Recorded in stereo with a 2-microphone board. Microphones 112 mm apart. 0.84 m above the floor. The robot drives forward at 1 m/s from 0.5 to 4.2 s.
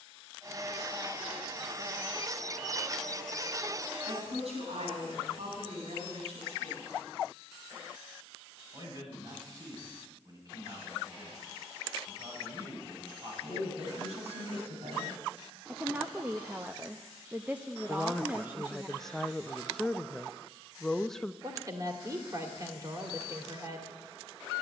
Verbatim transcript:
I cannot believe, however, that this is at all the Veronica, notion who she had been had. silently observing her, rose from. What can that be? cried Pandora, lifting her head.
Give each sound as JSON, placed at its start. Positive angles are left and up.
{"t": 4.1, "sound": "a woman speaking", "side_deg": -80, "distance_m": 8.5}
{"t": 8.7, "sound": "a man speaking", "side_deg": -35, "distance_m": 6.5}
{"t": 13.4, "sound": "a woman speaking", "side_deg": -70, "distance_m": 6.0}
{"t": 15.7, "sound": "a woman speaking", "side_deg": -20, "distance_m": 0.7}
{"t": 17.9, "sound": "a woman speaking", "side_deg": 5, "distance_m": 0.5}
{"t": 21.4, "sound": "a woman speaking", "side_deg": -35, "distance_m": 2.0}